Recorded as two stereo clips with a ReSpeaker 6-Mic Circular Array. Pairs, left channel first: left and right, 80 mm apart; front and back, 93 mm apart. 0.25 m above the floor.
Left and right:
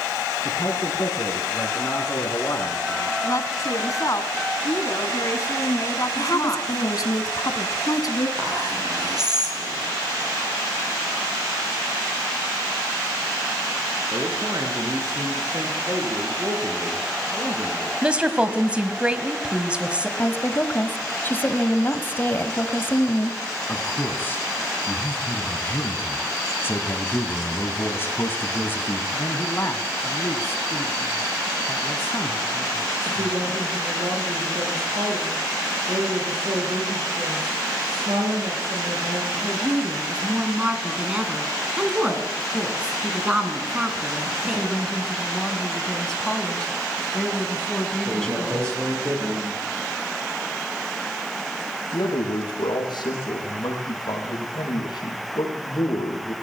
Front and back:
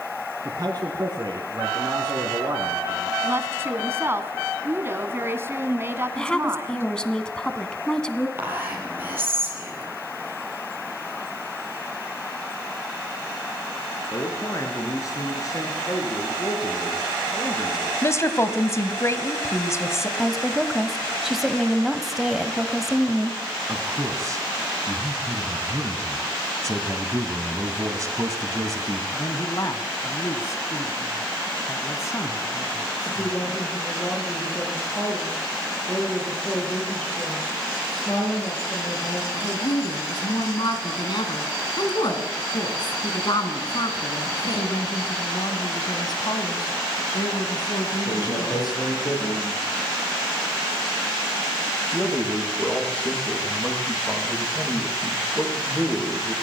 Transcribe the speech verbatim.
He typed quickly, like the nozzle of a water. Left to himself, Guido very soon made up his mind. Perhaps others made public might realize. Over time, the new scene changed over, locally, angrily. Mister Fulton seemed greatly pleased with Sa- As for Goko, she certainly did not stay at Goko singing. Of course. You have heard about Harrington, said Valdugo in a low voice close to Josephine. And he laughed, at least, at what sounded. If he went into the laundry and got his party, they were the full baby girl, smiling at them with her. The beauty was more marked than ever, and would, of course, be the dominant factor. If he went into the laundry to get his party, they were the full baby girl. The other words were all simple and might be found in any of these, but more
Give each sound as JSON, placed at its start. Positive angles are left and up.
{"t": 0.5, "sound": "a man speaking", "azimuth_deg": 130, "distance_m": 2.5}
{"t": 3.2, "sound": "a woman speaking", "azimuth_deg": 120, "distance_m": 2.0}
{"t": 6.2, "sound": "a woman speaking", "azimuth_deg": 75, "distance_m": 1.8}
{"t": 8.4, "sound": "whispering", "azimuth_deg": -115, "distance_m": 6.5}
{"t": 14.1, "sound": "a man speaking", "azimuth_deg": -50, "distance_m": 4.5}
{"t": 18.0, "sound": "a woman speaking", "azimuth_deg": -25, "distance_m": 1.4}
{"t": 20.2, "sound": "a woman speaking", "azimuth_deg": 95, "distance_m": 1.4}
{"t": 23.7, "sound": "a man speaking", "azimuth_deg": 140, "distance_m": 2.0}
{"t": 29.1, "sound": "a man speaking", "azimuth_deg": 40, "distance_m": 1.8}
{"t": 33.0, "sound": "a woman speaking", "azimuth_deg": -75, "distance_m": 6.5}
{"t": 39.3, "sound": "a woman speaking", "azimuth_deg": -20, "distance_m": 3.0}
{"t": 44.4, "sound": "a woman speaking", "azimuth_deg": 15, "distance_m": 2.0}
{"t": 48.0, "sound": "a man speaking", "azimuth_deg": -35, "distance_m": 8.5}
{"t": 51.9, "sound": "a man speaking", "azimuth_deg": 75, "distance_m": 5.5}